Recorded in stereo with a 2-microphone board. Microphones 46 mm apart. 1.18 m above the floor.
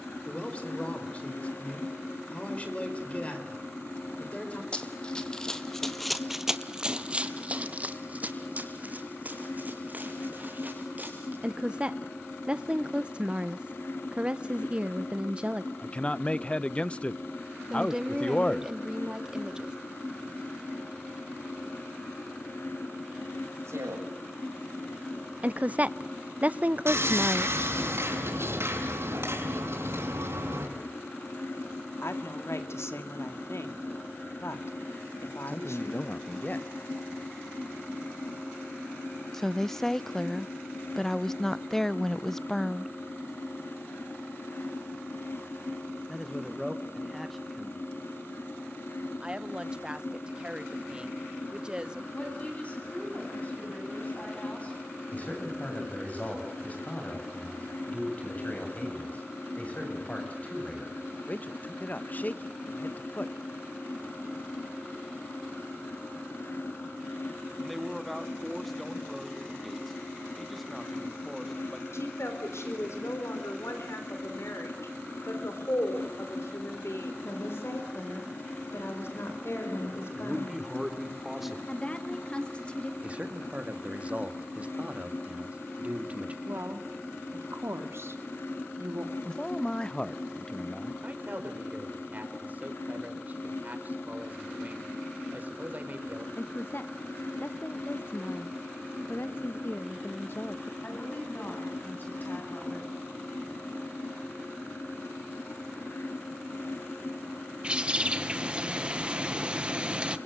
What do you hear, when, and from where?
0.3 s a man speaking: 30° left (ahead or behind), 4.5 m
4.7 s running footsteps: 25° left (ahead or behind), 1.9 m; by 11.3 s 35° right (ahead or behind), 4.5 m
11.4 s a woman speaking: 25° right (ahead or behind), 0.8 m
15.8 s a man speaking: 25° left (ahead or behind), 0.7 m
17.7 s a woman speaking: 15° right (ahead or behind), 2.0 m
23.6 s a man speaking: 85° right, 8 m
25.4 s a woman speaking: 35° right (ahead or behind), 0.6 m
26.9 s sawing: 65° right (ahead or behind), 7 m
32.0 s a woman speaking: 75° left (ahead or behind), 2.0 m
35.5 s a man speaking: 40° left (ahead or behind), 1.0 m
39.3 s a woman speaking: 10° left (ahead or behind), 0.6 m
46.1 s a man speaking: 5° left (ahead or behind), 1.2 m
49.2 s a woman speaking: 20° right (ahead or behind), 0.9 m
52.1 s a woman speaking: 30° left (ahead or behind), 8.5 m
55.1 s a man speaking: 35° left (ahead or behind), 8 m
61.3 s a man speaking: 40° left (ahead or behind), 1.1 m
67.6 s a man speaking: centre (ahead or behind), 2 m
71.9 s a woman speaking: 75° left (ahead or behind), 4.5 m
77.2 s a woman speaking: 60° left (ahead or behind), 6 m
80.2 s a man speaking: 5° right (ahead or behind), 3 m
81.7 s a woman speaking: 25° left (ahead or behind), 2 m
83.0 s a man speaking: 30° right (ahead or behind), 1.7 m
86.5 s a woman speaking: 70° right (ahead or behind), 2.5 m
89.2 s a man speaking: 20° left (ahead or behind), 1.0 m
91.0 s a man speaking: 40° right (ahead or behind), 4 m
96.4 s a woman speaking: 55° left (ahead or behind), 0.9 m
100.8 s a woman speaking: 40° left (ahead or behind), 8 m
107.6 s a bird: 25° right (ahead or behind), 1.0 m